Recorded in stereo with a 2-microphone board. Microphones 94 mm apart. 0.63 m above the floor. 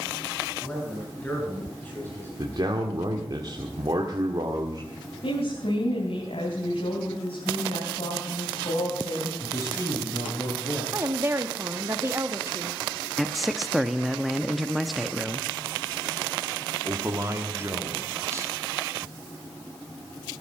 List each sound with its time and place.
0.6 s a man speaking: 10° left (ahead or behind), 9.5 m; by 2.3 s 20° left (ahead or behind), 9 m
2.4 s a man speaking: 50° right (ahead or behind), 1.6 m
5.2 s a woman speaking: 80° left, 4 m
9.4 s a man speaking: 35° left (ahead or behind), 8 m
10.9 s a woman speaking: 30° right (ahead or behind), 1.1 m
13.2 s a man speaking: centre (ahead or behind), 0.6 m
16.9 s a man speaking: 30° right (ahead or behind), 1.6 m